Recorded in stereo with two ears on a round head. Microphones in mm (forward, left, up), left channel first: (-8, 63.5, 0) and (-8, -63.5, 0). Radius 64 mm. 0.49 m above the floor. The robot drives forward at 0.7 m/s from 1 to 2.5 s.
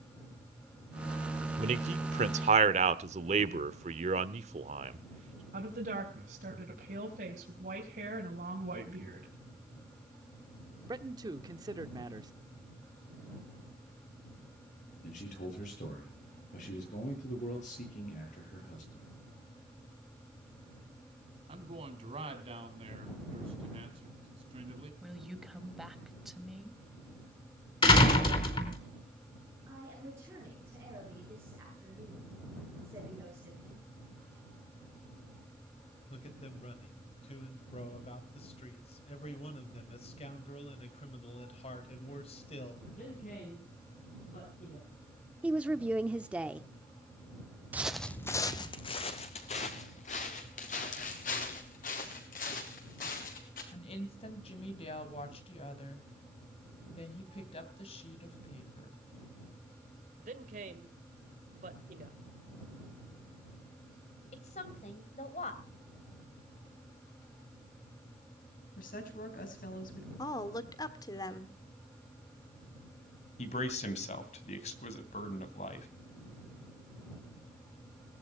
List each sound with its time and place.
1.6 s a man speaking: 50° right (ahead or behind), 1.2 m
5.5 s a woman speaking: 70° right (ahead or behind), 3.5 m
10.9 s a man speaking: 25° right (ahead or behind), 1.1 m
15.0 s a man speaking: 55° left (ahead or behind), 9.5 m
21.5 s a man speaking: 40° right (ahead or behind), 4 m
25.0 s a woman speaking: centre (ahead or behind), 2.5 m
27.8 s a door slam: 40° left (ahead or behind), 4.5 m
29.7 s a woman speaking: 20° right (ahead or behind), 8.5 m
36.1 s a man speaking: 45° left (ahead or behind), 3 m
42.9 s a man speaking: 55° left (ahead or behind), 5.5 m
45.4 s a woman speaking: 10° right (ahead or behind), 0.8 m
47.7 s footsteps: 15° right (ahead or behind), 1.0 m; by 53.6 s 70° left (ahead or behind), 6.5 m
53.7 s a woman speaking: 40° left (ahead or behind), 3 m
60.2 s a man speaking: 60° right (ahead or behind), 2.5 m
64.3 s a woman speaking: 50° left (ahead or behind), 3 m
68.8 s a woman speaking: 70° left (ahead or behind), 4.5 m
70.2 s a woman speaking: 30° left (ahead or behind), 1.4 m
73.4 s a man speaking: 50° left (ahead or behind), 3 m